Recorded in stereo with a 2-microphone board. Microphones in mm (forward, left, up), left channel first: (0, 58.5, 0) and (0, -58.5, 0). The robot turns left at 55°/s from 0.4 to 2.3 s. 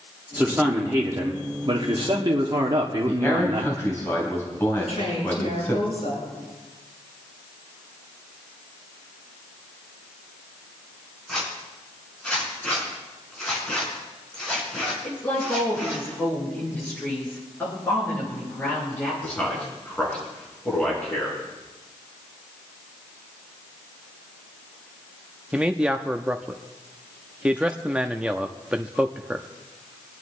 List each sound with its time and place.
0.3 s a man speaking: 15° right, 1.5 m; by 3.8 s 120° right, 1.5 m
3.1 s a man speaking: 20° left (ahead or behind), 3.5 m
4.8 s a woman speaking: 55° left (ahead or behind), 7 m
11.3 s a zipper: 5° left (ahead or behind), 5 m
15.0 s a woman speaking: 15° left (ahead or behind), 8 m
19.2 s a man speaking: 10° left (ahead or behind), 7 m
25.5 s a man speaking: 10° right (ahead or behind), 0.5 m